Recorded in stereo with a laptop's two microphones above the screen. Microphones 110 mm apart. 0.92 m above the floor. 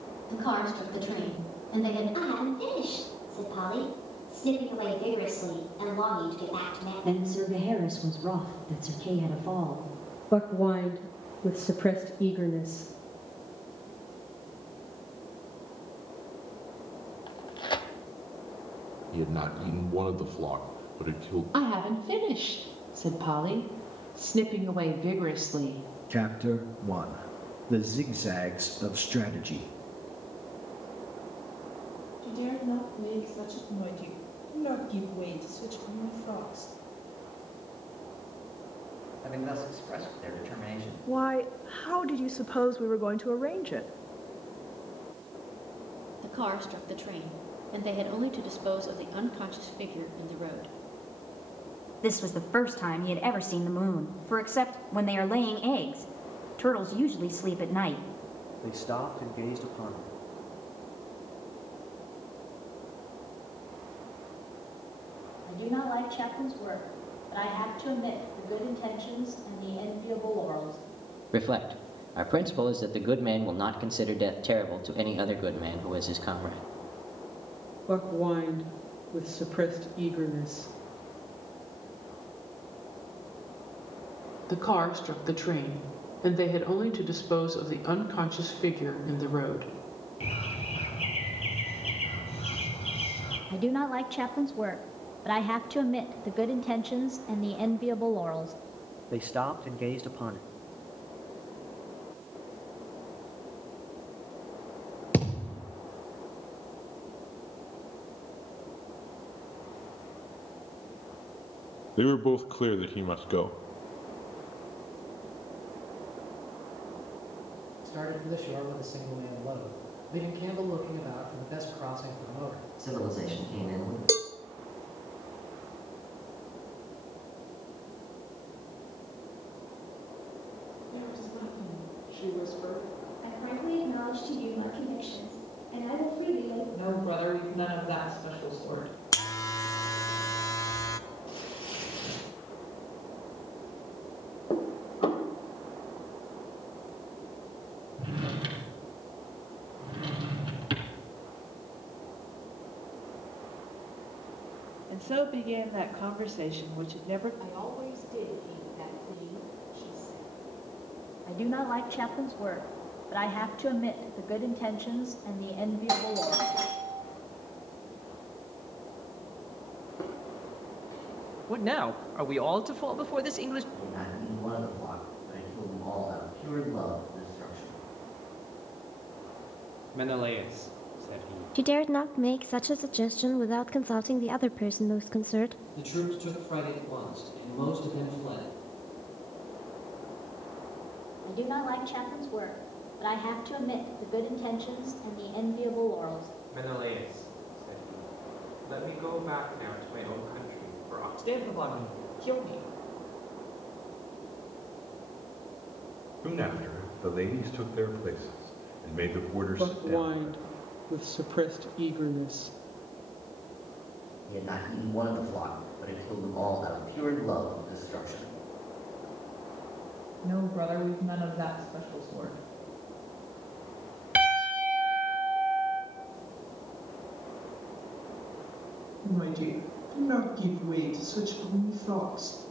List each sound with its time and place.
0.3 s a woman speaking: 45° left (ahead or behind), 7.5 m
2.1 s a woman speaking: 60° left (ahead or behind), 7.5 m
7.0 s a woman speaking: 15° right (ahead or behind), 2 m
10.3 s a woman speaking: 20° left (ahead or behind), 0.9 m
17.3 s tearing paper: 45° left (ahead or behind), 0.6 m
19.1 s a man speaking: 60° right (ahead or behind), 1.8 m
21.5 s a woman speaking: 50° right (ahead or behind), 1.7 m
26.1 s a man speaking: 20° right (ahead or behind), 1.3 m
32.2 s a woman speaking: 55° left (ahead or behind), 2.5 m
33.7 s a woman speaking: 85° left, 4 m
39.2 s a man speaking: 10° right (ahead or behind), 6 m
41.1 s a woman speaking: 10° left (ahead or behind), 0.7 m
46.2 s a woman speaking: 70° right (ahead or behind), 1.9 m
52.0 s a woman speaking: 20° left (ahead or behind), 1.9 m
58.6 s a man speaking: 35° left (ahead or behind), 1.7 m
65.5 s a woman speaking: 40° left (ahead or behind), 7.5 m
71.3 s a man speaking: 40° right (ahead or behind), 1.6 m
77.9 s a woman speaking: 10° right (ahead or behind), 1.4 m
84.5 s a woman speaking: 35° left (ahead or behind), 3 m
90.2 s a bird: 70° left (ahead or behind), 2.5 m
93.5 s a woman speaking: centre (ahead or behind), 0.7 m
99.1 s a man speaking: 15° right (ahead or behind), 1.3 m
105.1 s a thud: 15° left (ahead or behind), 4 m
112.0 s a man speaking: 65° left (ahead or behind), 0.8 m
117.8 s a man speaking: 30° right (ahead or behind), 6 m
122.8 s a man speaking: 5° right (ahead or behind), 7 m
124.1 s a cowbell: 25° right (ahead or behind), 0.9 m
130.9 s a woman speaking: 45° left (ahead or behind), 9 m
133.2 s a woman speaking: 80° left, 6.5 m
136.7 s a woman speaking: 85° left, 9.5 m
139.1 s a buzzer: 30° left (ahead or behind), 0.8 m
141.3 s tearing paper: 50° left (ahead or behind), 6.5 m
144.5 s dishes clattering: 60° left (ahead or behind), 3 m
148.0 s a drawer: 45° right (ahead or behind), 2.5 m
154.9 s a woman speaking: 75° right (ahead or behind), 1.6 m
157.4 s a woman speaking: 25° right (ahead or behind), 9 m
161.3 s a woman speaking: 25° left (ahead or behind), 1.3 m
165.9 s a doorbell: 35° right (ahead or behind), 1.7 m
170.0 s footsteps: 35° left (ahead or behind), 6.5 m; by 171.3 s 30° left (ahead or behind), 7.5 m
171.5 s a man speaking: 5° right (ahead or behind), 0.8 m
173.7 s a man speaking: 15° left (ahead or behind), 8 m
179.9 s a man speaking: 75° right (ahead or behind), 1.8 m
181.6 s a woman speaking: 15° left (ahead or behind), 0.6 m
185.8 s a man speaking: 80° left, 8 m
191.2 s a woman speaking: 45° left (ahead or behind), 3.5 m
196.5 s a man speaking: 25° right (ahead or behind), 8.5 m
201.2 s a man speaking: 65° left (ahead or behind), 4 m
206.2 s a man speaking: 20° right (ahead or behind), 4.5 m
209.6 s a woman speaking: 55° right (ahead or behind), 1.3 m
214.3 s a man speaking: 30° left (ahead or behind), 6 m
220.2 s a woman speaking: 35° right (ahead or behind), 3.5 m
224.2 s a piano: 15° right (ahead or behind), 5.5 m
229.0 s a woman speaking: 35° right (ahead or behind), 9.5 m